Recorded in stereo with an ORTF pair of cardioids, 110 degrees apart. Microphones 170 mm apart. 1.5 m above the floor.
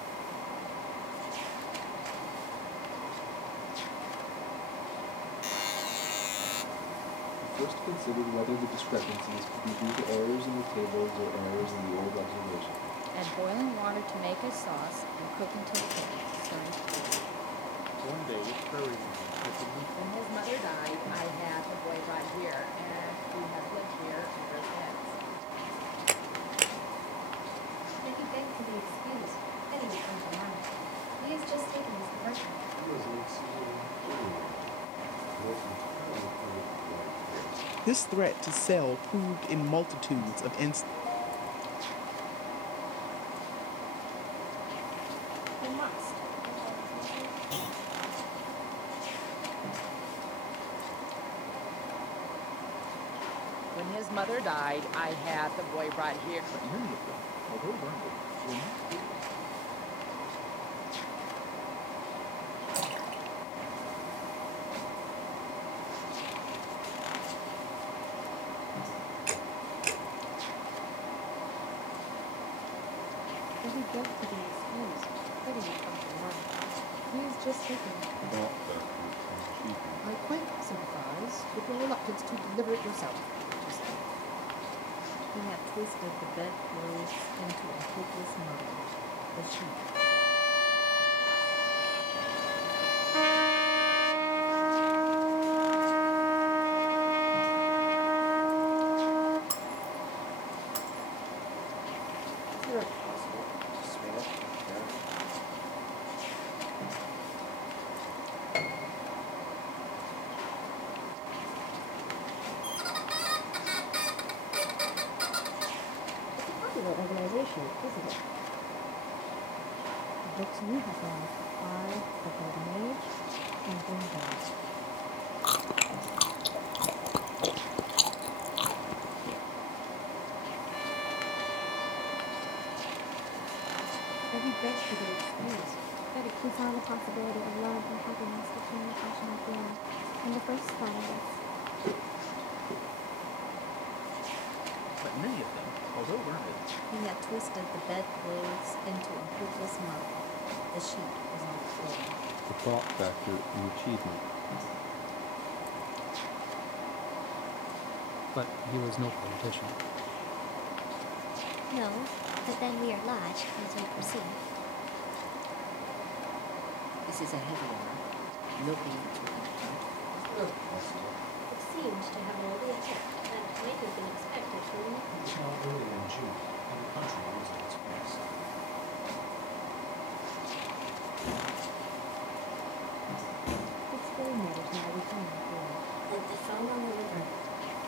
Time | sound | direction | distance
5.4 | a buzzer | 70° left | 1.3 m
7.4 | a man speaking | 50° left | 4 m
13.1 | a woman speaking | 65° right | 0.7 m
15.7 | a cupboard door | 45° left | 0.9 m
18.0 | a man speaking | 25° left | 1.5 m
20.0 | a woman speaking | 55° left | 1.2 m
26.1 | a camera shutter | 50° right | 1.1 m
28.1 | a woman speaking | 70° right | 8 m
32.8 | a man speaking | 70° right | 9 m
37.9 | a woman speaking | 50° left | 0.5 m
40.9 | a ringtone | 45° left | 4.5 m
45.6 | a woman speaking | 40° right | 4 m
47.5 | a clunk | 35° left | 3 m
53.8 | a woman speaking | 5° right | 0.6 m
56.5 | a man speaking | 5° left | 1.4 m
62.7 | a splash | 50° right | 4 m
69.3 | a camera shutter | 55° right | 6 m
73.6 | a woman speaking | 20° right | 2 m
78.1 | a man speaking | 65° right | 2 m
80.0 | a man speaking | 20° right | 1.7 m
85.3 | a woman speaking | 10° left | 1.5 m
90.0 | a violin | 60° left | 1.1 m
93.1 | a trumpet | 15° right | 2 m
99.5 | breaking glass | 40° right | 2.5 m
102.5 | a man speaking | straight ahead | 3 m
108.5 | a piano | 55° left | 2 m
112.6 | a squeak | 5° right | 3.5 m
116.4 | a woman speaking | 35° left | 1.7 m
120.2 | a woman speaking | straight ahead | 0.6 m
125.4 | chewing | 35° left | 0.9 m
130.7 | a violin | straight ahead | 2.5 m
134.3 | a woman speaking | 70° left | 2.5 m
136.4 | a woman speaking | 45° left | 0.6 m
141.8 | footsteps | 70° right | 5.5 m
145.0 | a man speaking | 65° left | 0.7 m
146.9 | a woman speaking | straight ahead | 1.9 m
152.5 | a man speaking | 65° left | 0.7 m
158.3 | a man speaking | 25° left | 0.7 m
161.7 | a woman speaking | 65° left | 1.2 m
167.1 | a man speaking | 65° right | 2 m
170.1 | a man speaking | 70° right | 8 m
171.5 | a woman speaking | 65° right | 5 m
175.1 | a man speaking | 70° right | 8.5 m
181.2 | knocking | 40° left | 1.0 m
183.9 | a woman speaking | 35° right | 1.3 m
186.1 | a woman speaking | 55° right | 5.5 m